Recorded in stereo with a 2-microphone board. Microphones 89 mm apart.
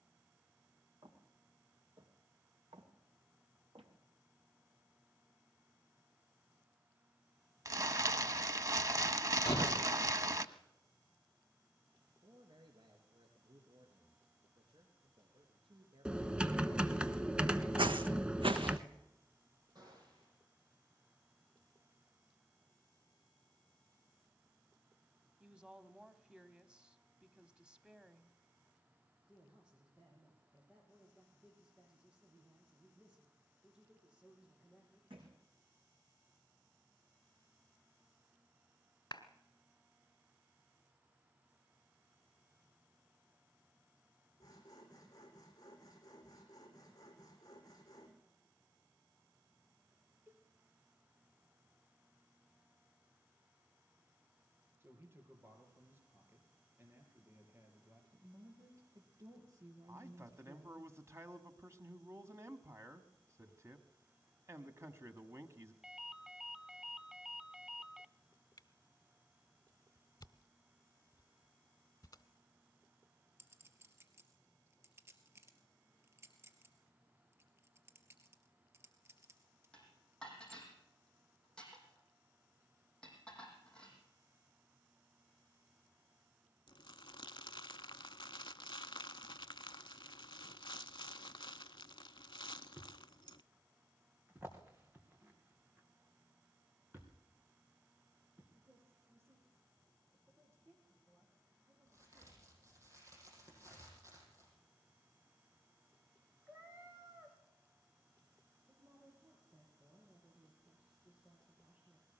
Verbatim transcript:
He was all the more furious because despairing. Dear House is bad enough, but that boy has got the biggest fastest that he has, and he's missing. Don't you think that soldiers will come after him? So he took a bottle from his pocket, and after they had had a glass of Margaret, I don't see why. I thought that emperor was the title of a person who rules an empire, said Tip, and the country of the Winkies.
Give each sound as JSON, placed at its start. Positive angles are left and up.
{"t": 1.0, "sound": "footsteps", "side_deg": -70, "distance_m": 4.0}
{"t": 7.7, "sound": "crumpling", "side_deg": -40, "distance_m": 0.8}
{"t": 9.4, "sound": "a door slam", "side_deg": 35, "distance_m": 4.0}
{"t": 12.2, "sound": "a man speaking", "side_deg": -65, "distance_m": 3.0}
{"t": 16.1, "sound": "typing on a keyboard", "side_deg": -15, "distance_m": 0.9}
{"t": 17.8, "sound": "footsteps", "side_deg": -75, "distance_m": 0.7}
{"t": 19.8, "sound": "a gunshot", "side_deg": -50, "distance_m": 9.0}
{"t": 25.4, "sound": "a woman speaking", "side_deg": -10, "distance_m": 1.1}
{"t": 29.3, "sound": "a man speaking", "side_deg": -10, "distance_m": 8.5}
{"t": 35.1, "sound": "a thud", "side_deg": -75, "distance_m": 5.5}
{"t": 39.1, "sound": "a clap", "side_deg": 55, "distance_m": 1.9}
{"t": 44.4, "sound": "sawing", "side_deg": 40, "distance_m": 4.5}
{"t": 50.3, "sound": "a cowbell", "side_deg": -25, "distance_m": 1.0}
{"t": 54.8, "sound": "a man speaking", "side_deg": -25, "distance_m": 5.5}
{"t": 58.1, "sound": "a woman speaking", "side_deg": -40, "distance_m": 5.0}
{"t": 59.9, "sound": "a man speaking", "side_deg": -35, "distance_m": 1.3}
{"t": 65.8, "sound": "a ringtone", "side_deg": -10, "distance_m": 0.5}
{"t": 68.6, "sound": "a camera shutter", "side_deg": 50, "distance_m": 0.8}
{"t": 73.4, "sound": "a clink", "side_deg": -30, "distance_m": 2.5}
{"t": 79.7, "sound": "dishes clattering", "side_deg": 10, "distance_m": 5.5}
{"t": 86.7, "sound": "crumpling", "side_deg": 65, "distance_m": 0.6}
{"t": 92.8, "sound": "a thud", "side_deg": -25, "distance_m": 3.5}
{"t": 98.5, "sound": "a woman speaking", "side_deg": -25, "distance_m": 8.0}
{"t": 101.8, "sound": "a crack", "side_deg": -35, "distance_m": 7.0}
{"t": 106.5, "sound": "a cat meowing", "side_deg": -20, "distance_m": 4.0}
{"t": 108.7, "sound": "a woman speaking", "side_deg": -15, "distance_m": 6.5}